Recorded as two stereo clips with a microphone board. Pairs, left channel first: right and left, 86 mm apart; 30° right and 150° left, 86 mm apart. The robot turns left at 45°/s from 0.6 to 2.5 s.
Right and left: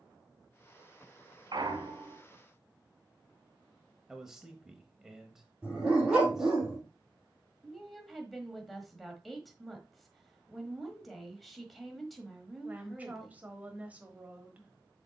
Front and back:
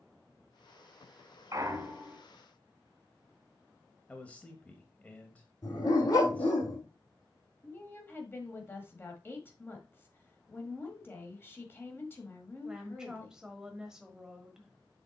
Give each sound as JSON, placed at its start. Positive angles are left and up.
{"t": 1.5, "sound": "a clunk", "azimuth_deg": 105, "distance_m": 1.1}
{"t": 4.1, "sound": "a man speaking", "azimuth_deg": 15, "distance_m": 0.9}
{"t": 5.6, "sound": "a dog barking", "azimuth_deg": 5, "distance_m": 4.0}
{"t": 7.6, "sound": "a woman speaking", "azimuth_deg": 0, "distance_m": 1.5}
{"t": 12.6, "sound": "a woman speaking", "azimuth_deg": 80, "distance_m": 1.2}